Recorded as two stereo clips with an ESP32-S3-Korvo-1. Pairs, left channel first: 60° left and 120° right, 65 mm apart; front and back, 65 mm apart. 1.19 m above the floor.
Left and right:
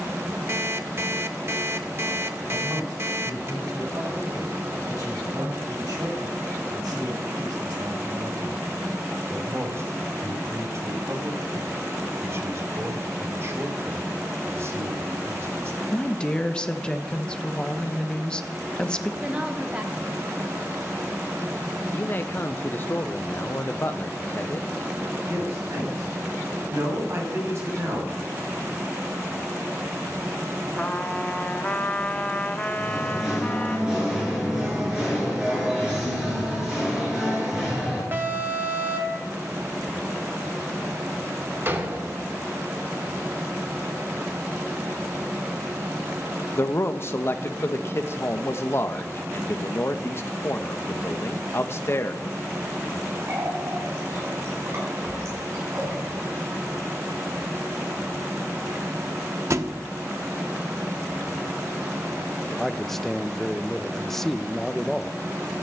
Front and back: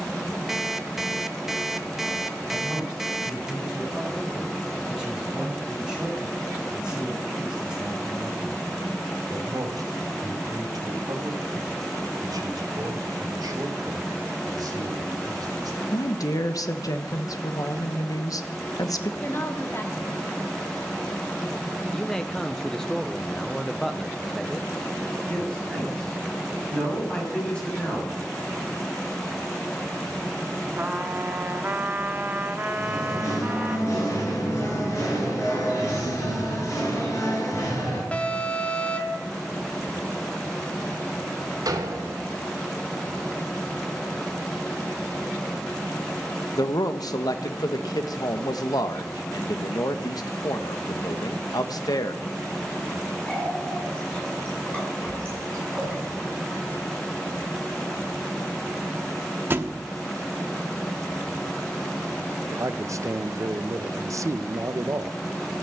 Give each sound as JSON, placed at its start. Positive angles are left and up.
{"t": 0.5, "sound": "an alarm clock", "azimuth_deg": -100, "distance_m": 1.0}
{"t": 2.5, "sound": "a man speaking", "azimuth_deg": -105, "distance_m": 6.5}
{"t": 9.3, "sound": "a man speaking", "azimuth_deg": -165, "distance_m": 3.5}
{"t": 15.9, "sound": "a woman speaking", "azimuth_deg": -15, "distance_m": 1.2}
{"t": 19.2, "sound": "a woman speaking", "azimuth_deg": -50, "distance_m": 2.0}
{"t": 21.9, "sound": "a man speaking", "azimuth_deg": 75, "distance_m": 0.7}
{"t": 25.3, "sound": "a man speaking", "azimuth_deg": -75, "distance_m": 7.0}
{"t": 30.8, "sound": "a trumpet", "azimuth_deg": 125, "distance_m": 1.0}
{"t": 32.8, "sound": "singing", "azimuth_deg": -45, "distance_m": 9.0}
{"t": 38.1, "sound": "an alarm", "azimuth_deg": -70, "distance_m": 1.7}
{"t": 41.6, "sound": "a door slam", "azimuth_deg": -175, "distance_m": 2.5}
{"t": 46.5, "sound": "a man speaking", "azimuth_deg": 10, "distance_m": 1.2}
{"t": 53.3, "sound": "a running tap", "azimuth_deg": -75, "distance_m": 6.5}
{"t": 59.5, "sound": "a thud", "azimuth_deg": -140, "distance_m": 0.9}
{"t": 62.5, "sound": "a man speaking", "azimuth_deg": 145, "distance_m": 0.6}